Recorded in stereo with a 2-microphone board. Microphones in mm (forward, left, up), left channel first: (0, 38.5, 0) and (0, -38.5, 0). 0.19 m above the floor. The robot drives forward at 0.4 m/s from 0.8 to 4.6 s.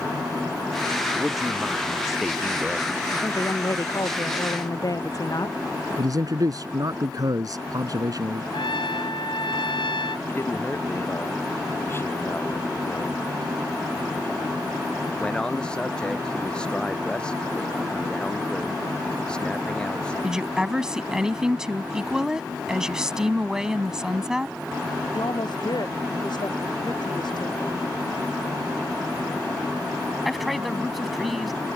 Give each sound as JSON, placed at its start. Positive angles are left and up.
{"t": 1.1, "sound": "a man speaking", "side_deg": -5}
{"t": 3.1, "sound": "a woman speaking", "side_deg": 50}
{"t": 6.0, "sound": "a man speaking", "side_deg": -55}
{"t": 8.5, "sound": "a trumpet", "side_deg": 80}
{"t": 10.3, "sound": "a man speaking", "side_deg": 30}
{"t": 15.2, "sound": "a man speaking", "side_deg": 10}
{"t": 20.2, "sound": "a woman speaking", "side_deg": -10}
{"t": 25.1, "sound": "a woman speaking", "side_deg": 65}
{"t": 30.2, "sound": "a man speaking", "side_deg": 0}